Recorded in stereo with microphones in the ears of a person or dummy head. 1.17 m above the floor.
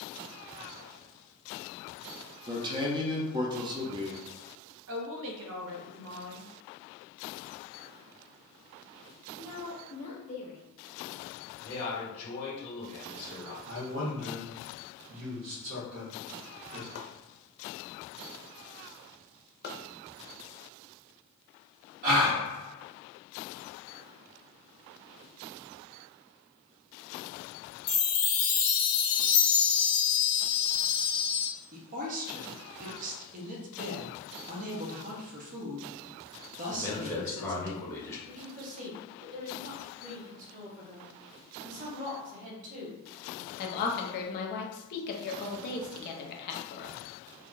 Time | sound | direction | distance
2.5 | a man speaking | 25° right (ahead or behind) | 0.5 m
4.9 | a woman speaking | 70° right (ahead or behind) | 0.7 m
9.4 | a woman speaking | 30° left (ahead or behind) | 0.7 m
11.6 | a man speaking | 35° left (ahead or behind) | 1.9 m
13.7 | a man speaking | 55° right (ahead or behind) | 0.9 m
16.9 | chopping | 50° left (ahead or behind) | 0.5 m
22.0 | a gasp | 45° right (ahead or behind) | 1.3 m
27.9 | a chime | 40° left (ahead or behind) | 0.9 m
31.7 | a woman speaking | 40° right (ahead or behind) | 0.6 m
36.7 | a man speaking | 10° left (ahead or behind) | 1.2 m
38.3 | a woman speaking | 40° right (ahead or behind) | 0.9 m
43.6 | a woman speaking | 50° left (ahead or behind) | 0.7 m